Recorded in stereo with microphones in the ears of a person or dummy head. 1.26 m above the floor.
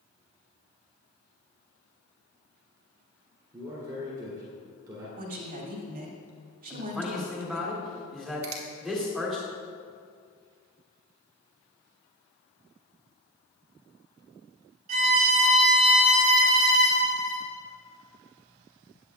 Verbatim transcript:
When she had eaten it, she And the went to the funniest thing about it is that this arch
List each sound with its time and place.
3.5 s a man speaking: 15° right (ahead or behind), 2.5 m
5.2 s a woman speaking: 50° right (ahead or behind), 1.6 m
6.7 s a man speaking: 5° right (ahead or behind), 2 m
8.4 s a finger snap: 35° right (ahead or behind), 2.5 m
14.9 s a violin: 45° right (ahead or behind), 1.6 m